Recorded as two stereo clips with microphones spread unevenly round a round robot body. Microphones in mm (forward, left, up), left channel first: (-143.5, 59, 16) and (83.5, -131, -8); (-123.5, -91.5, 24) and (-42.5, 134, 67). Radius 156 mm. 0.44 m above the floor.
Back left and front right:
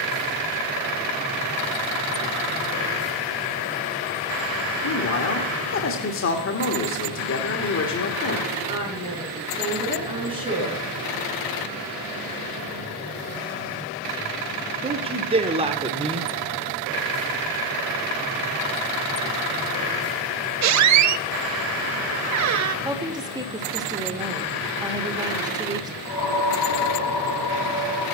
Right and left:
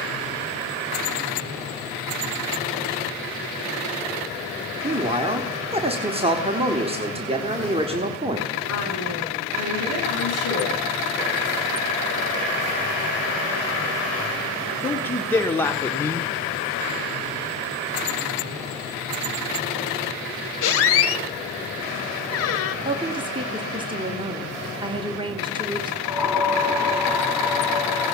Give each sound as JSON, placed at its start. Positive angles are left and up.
{"t": 4.8, "sound": "a man speaking", "azimuth_deg": 135, "distance_m": 1.4}
{"t": 8.7, "sound": "a woman speaking", "azimuth_deg": -110, "distance_m": 6.0}
{"t": 14.8, "sound": "a man speaking", "azimuth_deg": -65, "distance_m": 0.9}
{"t": 20.6, "sound": "a squeak", "azimuth_deg": -75, "distance_m": 0.6}
{"t": 22.9, "sound": "a woman speaking", "azimuth_deg": 5, "distance_m": 1.2}
{"t": 26.1, "sound": "a whoosh", "azimuth_deg": 155, "distance_m": 2.5}